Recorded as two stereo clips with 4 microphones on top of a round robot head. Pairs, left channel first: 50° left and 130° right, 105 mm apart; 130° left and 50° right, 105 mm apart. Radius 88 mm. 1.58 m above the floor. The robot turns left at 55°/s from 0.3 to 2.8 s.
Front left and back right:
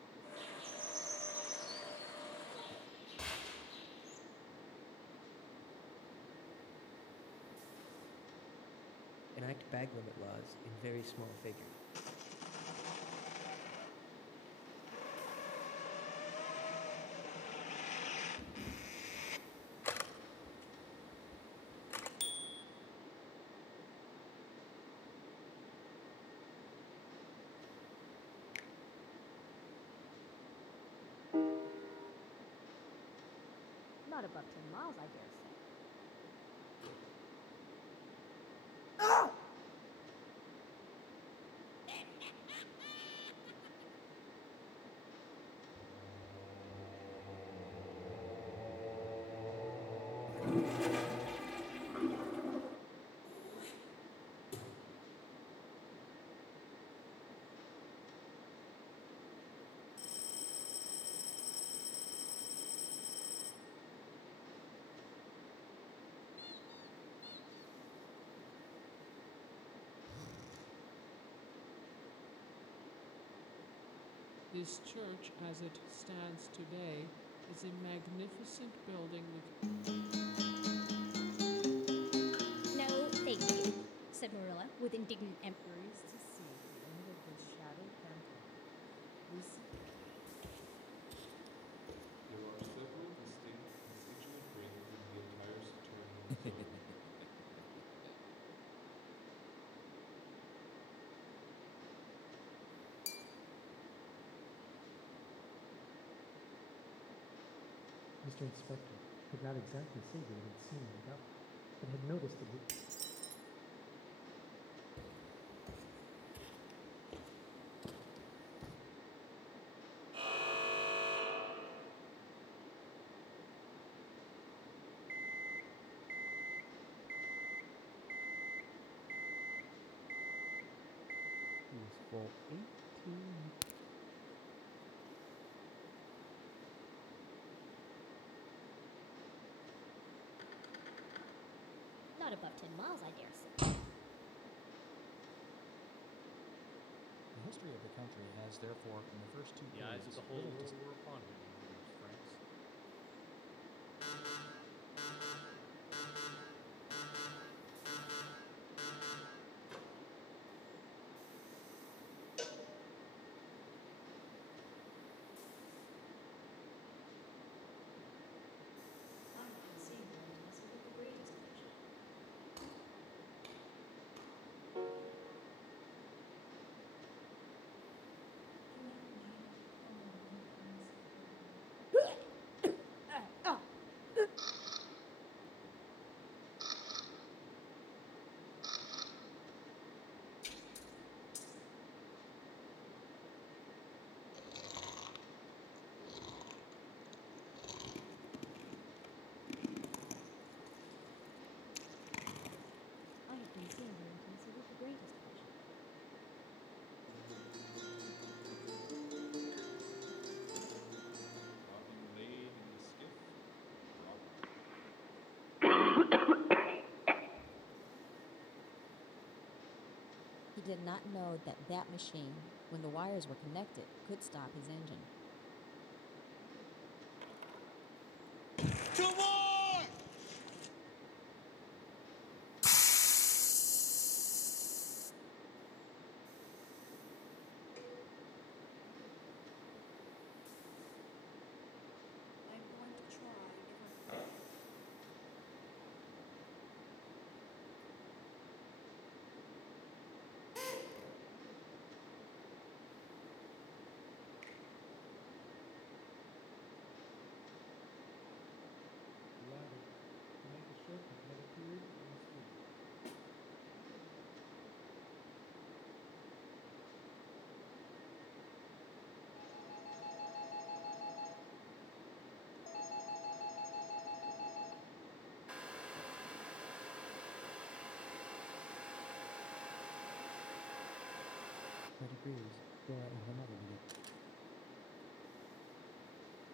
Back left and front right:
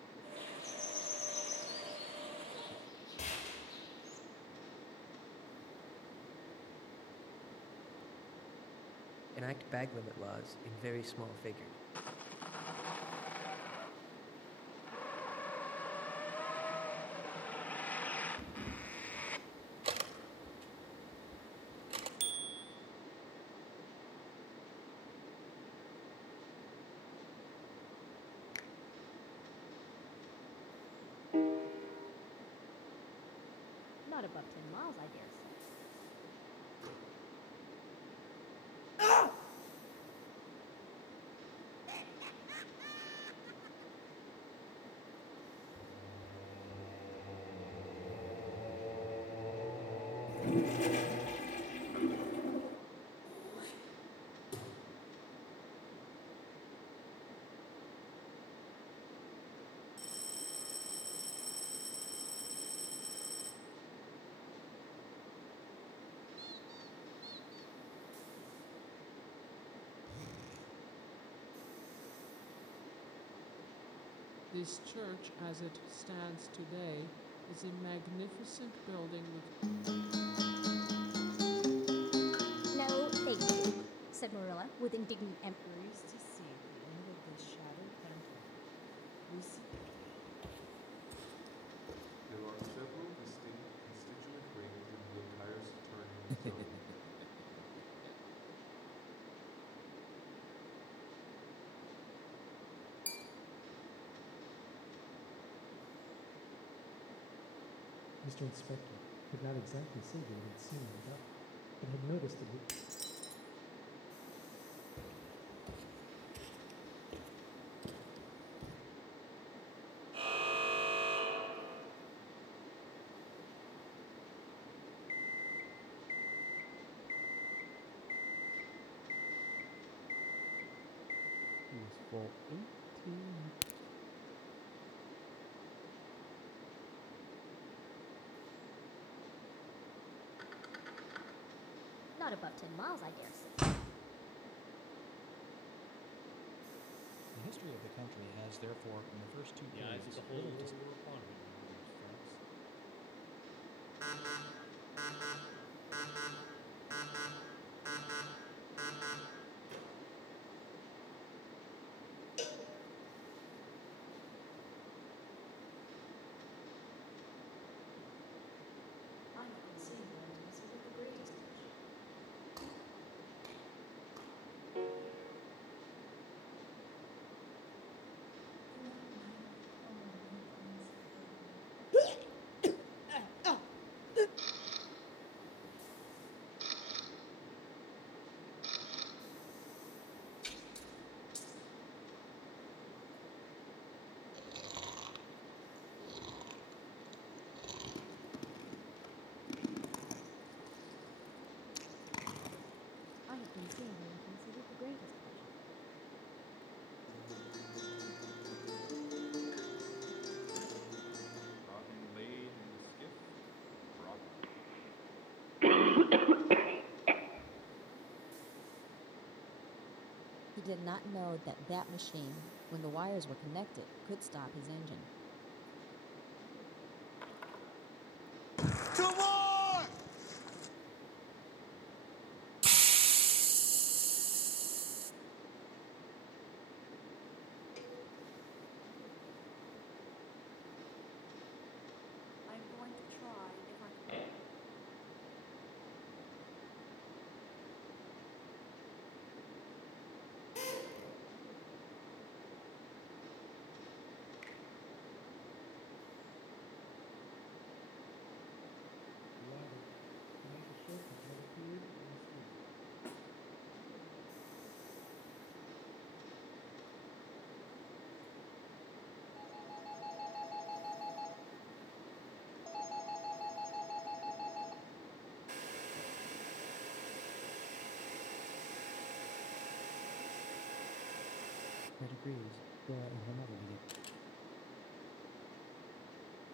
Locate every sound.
0.4 s a bird: 150° right, 4.5 m; by 4.2 s 75° left, 4.5 m
3.2 s a gunshot: 130° left, 7.5 m
9.4 s a man speaking: 40° left, 1.3 m
11.9 s sawing: 55° left, 1.2 m
18.4 s a camera shutter: 20° right, 1.3 m
22.2 s a bicycle bell: 40° right, 3.5 m
28.6 s a finger snap: 75° left, 0.7 m
31.3 s a piano: 80° right, 1.5 m
34.1 s a woman speaking: 110° left, 0.7 m
36.8 s a microwave: 10° left, 4.5 m
39.0 s a shout: 110° left, 0.6 m
41.9 s laughter: 15° left, 1.9 m
45.8 s singing: 120° left, 6 m
50.3 s a toilet flushing: 140° left, 1.5 m
53.2 s throat clearing: 80° left, 6 m
60.0 s a bell: 45° left, 1.1 m
66.4 s a squeak: 10° right, 0.7 m
70.1 s a zipper: 75° right, 5 m
74.5 s a woman speaking: 100° right, 1.3 m
79.6 s a guitar: 80° left, 2 m
82.7 s a woman speaking: 70° left, 0.7 m
85.7 s a woman speaking: 120° left, 2 m
89.7 s footsteps: 150° right, 2.0 m; by 92.8 s 110° right, 4.5 m
92.3 s a man speaking: 110° right, 4 m
96.3 s laughter: 5° left, 0.8 m
103.1 s a bell: 55° left, 2.5 m
108.2 s a man speaking: 130° left, 1.5 m
112.7 s dishes clattering: 135° right, 1.4 m
115.0 s footsteps: 145° right, 1.7 m; by 118.8 s 40° right, 4.5 m
120.1 s a car horn: 90° right, 5.5 m
125.1 s an alarm clock: 155° left, 0.8 m
131.7 s a man speaking: 95° right, 0.5 m
133.6 s a crack: 100° left, 0.7 m
140.4 s a squeak: 40° left, 2.5 m
142.2 s a woman speaking: 170° right, 1.2 m
143.6 s a door slam: 130° right, 0.5 m
147.3 s a man speaking: 85° right, 1.3 m
149.7 s a man speaking: 135° left, 1.7 m
154.0 s an alarm: 15° left, 6.5 m
159.7 s a microwave: 45° right, 4.5 m
162.4 s a cowbell: 135° left, 2.5 m
169.3 s a woman speaking: 75° left, 7 m
172.6 s a clap: 110° right, 8 m
174.8 s a piano: 80° right, 0.9 m
178.7 s a woman speaking: 20° left, 8 m
181.9 s a shout: 155° left, 0.5 m
184.4 s a camera shutter: 80° right, 3.5 m
190.4 s a splash: 50° left, 6.5 m
194.3 s chewing: straight ahead, 1.7 m
197.9 s chewing: 80° left, 3 m
203.3 s a woman speaking: 20° left, 0.7 m
207.1 s a guitar: 175° right, 6 m
211.7 s a man speaking: 55° left, 3.5 m
214.4 s a cough: 50° right, 2 m
217.4 s a thud: 150° left, 8.5 m
220.6 s a woman speaking: 5° left, 0.7 m
227.2 s a running tap: 150° right, 4.5 m
228.6 s a shout: 70° left, 0.6 m
232.6 s a hiss: 10° right, 0.6 m
237.8 s a cowbell: 120° left, 4 m
242.5 s a woman speaking: 55° left, 4 m
244.1 s a pop: 110° left, 3 m
250.6 s a drill: 140° left, 8.5 m
254.4 s a finger snap: 140° right, 7 m
259.4 s a man speaking: 135° left, 2 m
263.1 s a snare drum: 65° left, 1.3 m
269.4 s a phone ringing: 50° left, 3.5 m
275.5 s a hair dryer: 50° right, 0.5 m
282.0 s a man speaking: 100° left, 0.7 m
283.9 s a camera shutter: 175° left, 1.3 m